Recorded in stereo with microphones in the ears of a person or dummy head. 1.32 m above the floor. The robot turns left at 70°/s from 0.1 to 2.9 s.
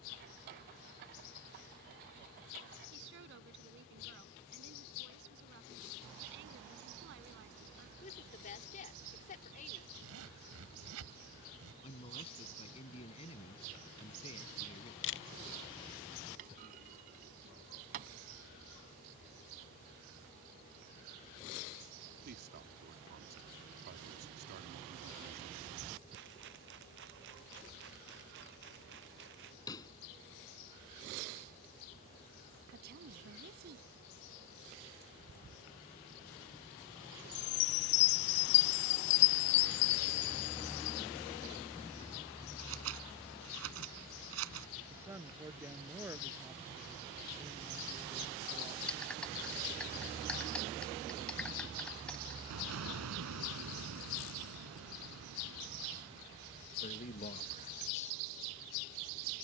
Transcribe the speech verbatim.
He strode over to the weeping girl, and in his voice was a roughness that angered me until I realized it was Bert. This is the best yet, except for Amy. Unmolested by Indian enemies and fed by a rich soil. Please stop throwing nonsense at the Pirates, starting with you. But tell me, where is he? The sun poured down more of the top of the hill. They lead lost.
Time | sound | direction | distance
2.9 | a woman speaking | 65° right (ahead or behind) | ?
8.0 | a woman speaking | 40° left (ahead or behind) | ?
9.9 | a zipper | 75° right (ahead or behind) | ?
11.8 | a man speaking | 30° left (ahead or behind) | ?
15.0 | a camera shutter | 60° left (ahead or behind) | ?
16.4 | a clunk | 40° right (ahead or behind) | ?
22.2 | a man speaking | 55° right (ahead or behind) | ?
26.1 | a rattle | 65° right (ahead or behind) | ?
29.7 | a pop | 20° left (ahead or behind) | ?
32.7 | a woman speaking | 55° right (ahead or behind) | ?
37.3 | a chime | 60° left (ahead or behind) | ?
42.6 | scissors | 75° right (ahead or behind) | ?
44.9 | a woman speaking | 15° right (ahead or behind) | ?
48.9 | a clap | 5° left (ahead or behind) | ?
52.5 | an explosion | 85° right | ?
56.8 | a man speaking | 40° left (ahead or behind) | ?